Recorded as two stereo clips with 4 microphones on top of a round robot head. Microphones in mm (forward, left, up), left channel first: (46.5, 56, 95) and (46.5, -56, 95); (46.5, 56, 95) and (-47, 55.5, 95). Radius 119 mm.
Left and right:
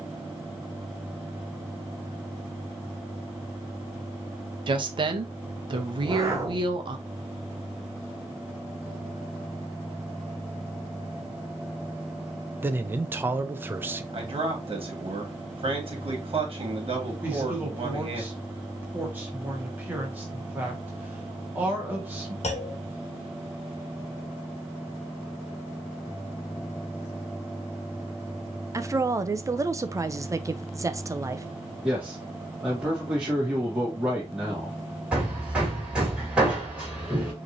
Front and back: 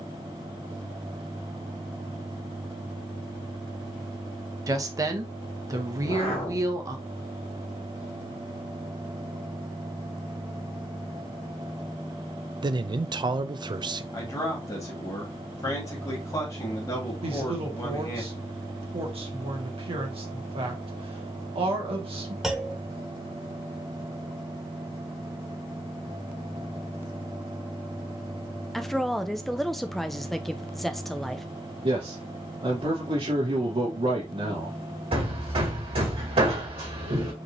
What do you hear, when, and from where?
4.7 s a woman speaking: 130° right, 0.9 m
6.0 s a whoosh: 30° right, 1.5 m
12.6 s a man speaking: 160° right, 0.5 m
14.1 s a man speaking: 50° right, 1.6 m
17.2 s a man speaking: 165° right, 1.8 m
22.4 s a clunk: 95° left, 1.4 m
28.7 s a woman speaking: 85° right, 0.7 m
31.8 s a man speaking: 175° right, 2 m
35.1 s hammering: 175° right, 2.5 m